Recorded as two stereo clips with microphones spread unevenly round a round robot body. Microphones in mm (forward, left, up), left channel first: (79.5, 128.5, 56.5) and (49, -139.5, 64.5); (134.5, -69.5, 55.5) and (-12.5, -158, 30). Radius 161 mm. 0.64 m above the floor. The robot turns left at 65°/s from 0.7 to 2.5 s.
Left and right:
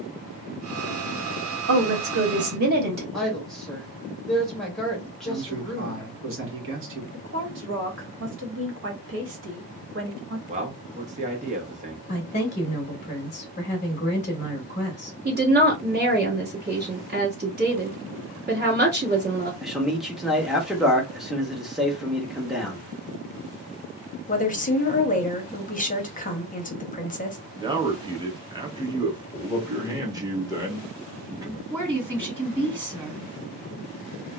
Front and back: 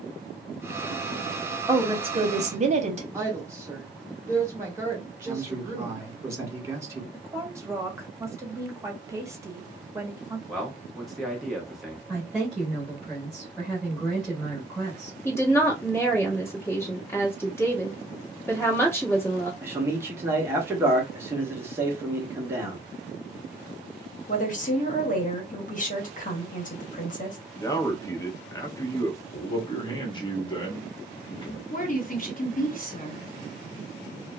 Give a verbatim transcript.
Oh, let's go this minute into idle, sir. There's my garden, just a room. Was that he against you? Quartz rock must have been quite pasty when it... Well, what's the idea of the thing? I thank you, noble prince, for having granted my request. He did not marry on this occasion, as did David, but how much he was in love. I shall meet you tonight after dark, as soon as it is safe for me to come down. Whether sooner or later, you will be sure to come, answered the princess. Now repeated, after you have pulled up your hands, you then... Where do you think she can be, sir?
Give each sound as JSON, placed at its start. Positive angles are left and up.
{"t": 1.7, "sound": "a woman speaking", "azimuth_deg": -85, "distance_m": 1.0}
{"t": 3.1, "sound": "a woman speaking", "azimuth_deg": 170, "distance_m": 1.0}
{"t": 5.2, "sound": "a man speaking", "azimuth_deg": -90, "distance_m": 1.6}
{"t": 7.1, "sound": "a woman speaking", "azimuth_deg": -90, "distance_m": 1.3}
{"t": 10.5, "sound": "a man speaking", "azimuth_deg": -80, "distance_m": 0.8}
{"t": 12.1, "sound": "a woman speaking", "azimuth_deg": 130, "distance_m": 0.8}
{"t": 15.2, "sound": "a woman speaking", "azimuth_deg": -50, "distance_m": 1.2}
{"t": 19.6, "sound": "a man speaking", "azimuth_deg": 175, "distance_m": 0.8}
{"t": 24.3, "sound": "a woman speaking", "azimuth_deg": 45, "distance_m": 1.0}
{"t": 27.5, "sound": "a man speaking", "azimuth_deg": -40, "distance_m": 0.9}
{"t": 29.3, "sound": "a man speaking", "azimuth_deg": -25, "distance_m": 1.3}
{"t": 31.7, "sound": "a woman speaking", "azimuth_deg": -15, "distance_m": 1.7}